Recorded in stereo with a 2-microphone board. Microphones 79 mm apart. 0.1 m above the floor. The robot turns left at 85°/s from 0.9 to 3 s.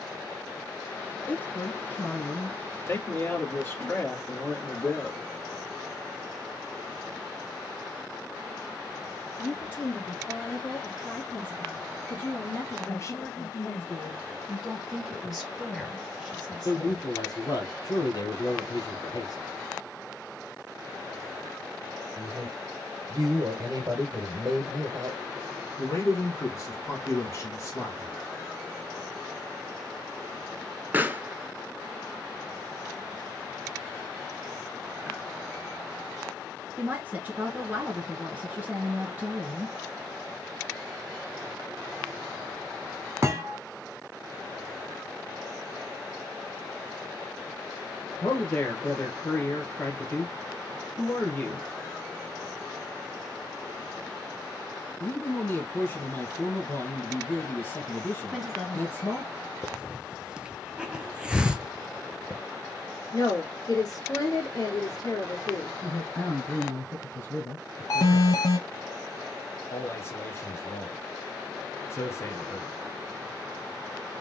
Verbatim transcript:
Take me out of this trap and let me go. You pretend to be honorable and high-principled, but you are nothing but short and easy. You don't think it was fair, she says. So neutralized he was. Surely they would lower Hazel's behavior. You or anybody could have made me about the rate of increase of population is slacking. You might set Chicago wild with your voice if you sang in the auditorium. Ho there, brother courier, cried the Duke. Who are you? Reading only a portion of my former volume to be worthy of second edition. twenty-seven. That small... No, it is splendid and it is terrible too. We have found Bruno Hiccutus River. All isolation is wrong. So say the herd.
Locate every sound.
1.3 s a woman speaking: 20° left (ahead or behind), 1.1 m; by 3.9 s 5° right (ahead or behind), 1.1 m
2.9 s a man speaking: 35° left (ahead or behind), 2.5 m; by 5.3 s 30° left (ahead or behind), 2.5 m
9.4 s a woman speaking: 30° left (ahead or behind), 2 m
12.8 s a woman speaking: 40° left (ahead or behind), 1.7 m
14.5 s a woman speaking: 5° right (ahead or behind), 2.5 m
16.6 s a man speaking: 55° left (ahead or behind), 2 m
22.2 s a man speaking: 45° right (ahead or behind), 2.0 m
25.8 s a man speaking: 40° left (ahead or behind), 2.5 m
30.9 s a pop: 20° right (ahead or behind), 0.5 m
36.8 s a woman speaking: 20° right (ahead or behind), 1.1 m
43.2 s a thud: 35° right (ahead or behind), 1.1 m
48.2 s a man speaking: 25° left (ahead or behind), 1.8 m
55.0 s a man speaking: 25° left (ahead or behind), 1.5 m
58.3 s a woman speaking: 5° right (ahead or behind), 1.1 m
59.6 s a hiss: 10° right (ahead or behind), 0.6 m
63.1 s a woman speaking: 50° left (ahead or behind), 2.5 m
65.8 s a man speaking: 25° left (ahead or behind), 1.2 m
67.9 s an alarm: 45° left (ahead or behind), 1.7 m
69.7 s a man speaking: 35° left (ahead or behind), 1.4 m